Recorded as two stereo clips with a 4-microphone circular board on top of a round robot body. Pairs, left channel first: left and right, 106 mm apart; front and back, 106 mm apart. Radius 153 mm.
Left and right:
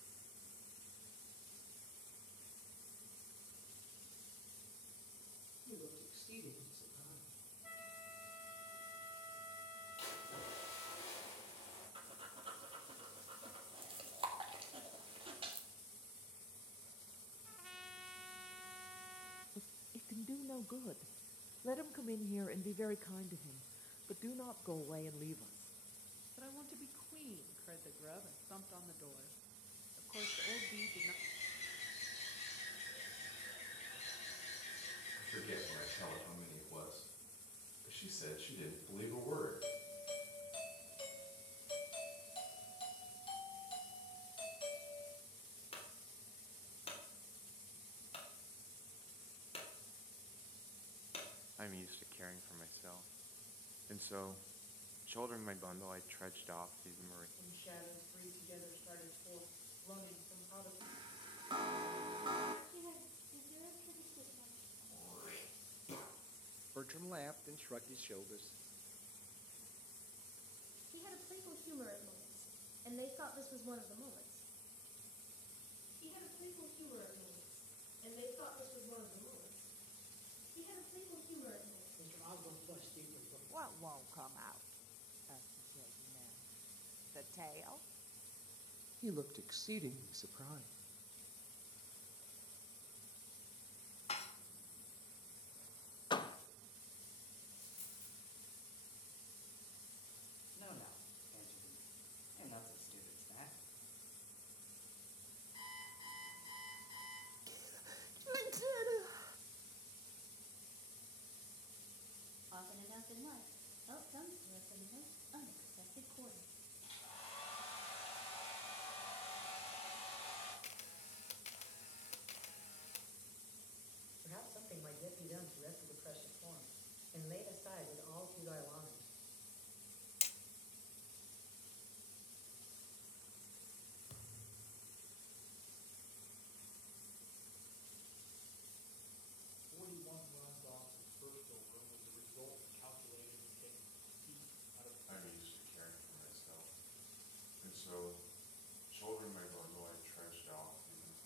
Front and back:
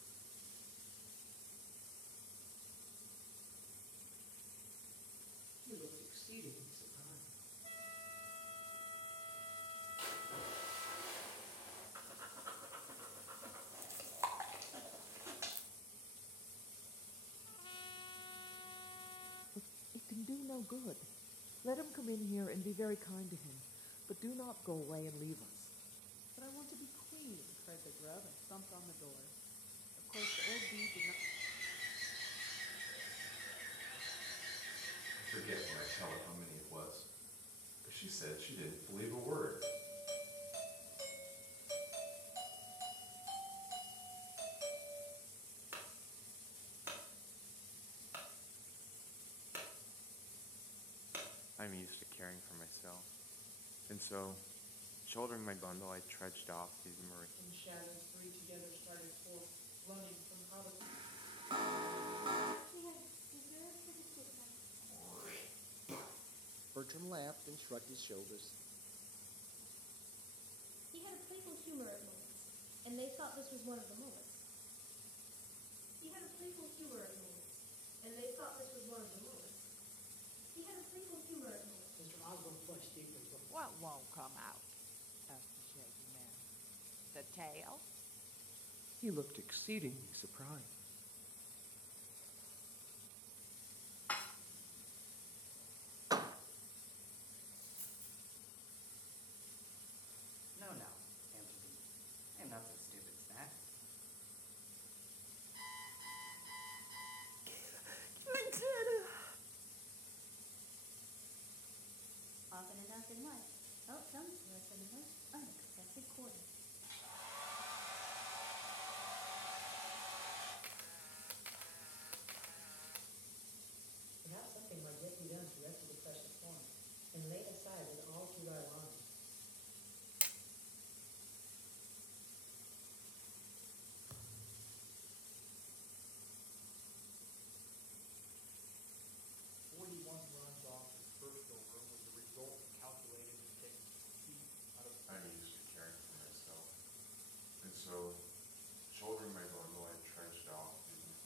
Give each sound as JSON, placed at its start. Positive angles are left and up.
{"t": 5.7, "sound": "a woman speaking", "azimuth_deg": 125, "distance_m": 9.5}
{"t": 7.6, "sound": "a flute", "azimuth_deg": -170, "distance_m": 2.0}
{"t": 10.0, "sound": "a splash", "azimuth_deg": 110, "distance_m": 9.5}
{"t": 11.9, "sound": "breathing", "azimuth_deg": -120, "distance_m": 2.5}
{"t": 17.4, "sound": "a trumpet", "azimuth_deg": -5, "distance_m": 0.8}
{"t": 19.6, "sound": "a woman speaking", "azimuth_deg": 30, "distance_m": 0.6}
{"t": 26.4, "sound": "a woman speaking", "azimuth_deg": -15, "distance_m": 1.1}
{"t": 30.1, "sound": "a bird", "azimuth_deg": 90, "distance_m": 4.0}
{"t": 35.2, "sound": "a man speaking", "azimuth_deg": 115, "distance_m": 6.0}
{"t": 39.6, "sound": "a doorbell", "azimuth_deg": 125, "distance_m": 4.0}
{"t": 45.7, "sound": "a clunk", "azimuth_deg": 110, "distance_m": 3.5}
{"t": 51.6, "sound": "a man speaking", "azimuth_deg": -40, "distance_m": 0.8}
{"t": 57.4, "sound": "a woman speaking", "azimuth_deg": 150, "distance_m": 4.5}
{"t": 60.8, "sound": "a chime", "azimuth_deg": -135, "distance_m": 1.1}
{"t": 62.6, "sound": "a woman speaking", "azimuth_deg": -55, "distance_m": 3.0}
{"t": 64.9, "sound": "throat clearing", "azimuth_deg": 95, "distance_m": 7.5}
{"t": 66.8, "sound": "a man speaking", "azimuth_deg": -165, "distance_m": 0.8}
{"t": 70.9, "sound": "a woman speaking", "azimuth_deg": -150, "distance_m": 2.0}
{"t": 76.0, "sound": "a woman speaking", "azimuth_deg": 125, "distance_m": 9.5}
{"t": 80.5, "sound": "a woman speaking", "azimuth_deg": 110, "distance_m": 6.0}
{"t": 82.0, "sound": "a man speaking", "azimuth_deg": -75, "distance_m": 3.5}
{"t": 83.5, "sound": "a woman speaking", "azimuth_deg": -110, "distance_m": 0.6}
{"t": 89.0, "sound": "a woman speaking", "azimuth_deg": -120, "distance_m": 0.9}
{"t": 94.1, "sound": "dishes clattering", "azimuth_deg": 75, "distance_m": 1.1}
{"t": 96.1, "sound": "a door slam", "azimuth_deg": 130, "distance_m": 0.8}
{"t": 97.5, "sound": "a dropped coin", "azimuth_deg": 125, "distance_m": 7.5}
{"t": 100.6, "sound": "a man speaking", "azimuth_deg": 110, "distance_m": 2.5}
{"t": 105.5, "sound": "an alarm clock", "azimuth_deg": 135, "distance_m": 5.5}
{"t": 107.5, "sound": "a sneeze", "azimuth_deg": -125, "distance_m": 0.5}
{"t": 112.5, "sound": "a woman speaking", "azimuth_deg": -125, "distance_m": 1.8}
{"t": 116.8, "sound": "a hair dryer", "azimuth_deg": 115, "distance_m": 5.5}
{"t": 120.6, "sound": "a camera shutter", "azimuth_deg": 105, "distance_m": 0.6}
{"t": 124.2, "sound": "a man speaking", "azimuth_deg": -175, "distance_m": 3.0}
{"t": 130.2, "sound": "hammering", "azimuth_deg": 105, "distance_m": 0.6}
{"t": 134.1, "sound": "a thud", "azimuth_deg": 110, "distance_m": 1.1}
{"t": 139.7, "sound": "a man speaking", "azimuth_deg": 110, "distance_m": 3.0}
{"t": 145.1, "sound": "a man speaking", "azimuth_deg": 120, "distance_m": 6.0}